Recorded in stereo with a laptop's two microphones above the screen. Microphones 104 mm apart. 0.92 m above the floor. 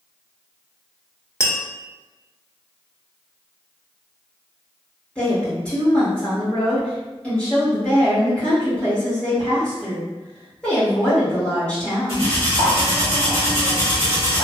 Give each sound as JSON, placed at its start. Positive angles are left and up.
{"t": 1.4, "sound": "tapping", "side_deg": 30, "distance_m": 0.7}
{"t": 5.2, "sound": "a woman speaking", "side_deg": 10, "distance_m": 1.6}
{"t": 12.1, "sound": "cutlery clinking", "side_deg": 35, "distance_m": 1.5}